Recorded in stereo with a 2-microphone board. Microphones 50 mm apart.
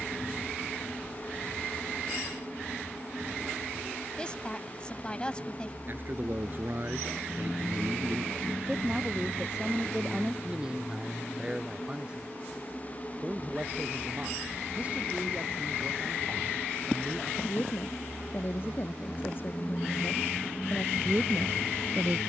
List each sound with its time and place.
4.2 s a woman speaking: 20° left (ahead or behind)
5.9 s a man speaking: 45° right (ahead or behind)
8.7 s a woman speaking: 15° right (ahead or behind)
10.4 s a man speaking: 15° right (ahead or behind)
13.2 s a man speaking: 30° right (ahead or behind)
17.4 s a woman speaking: 45° left (ahead or behind)
20.9 s a woman speaking: 30° right (ahead or behind)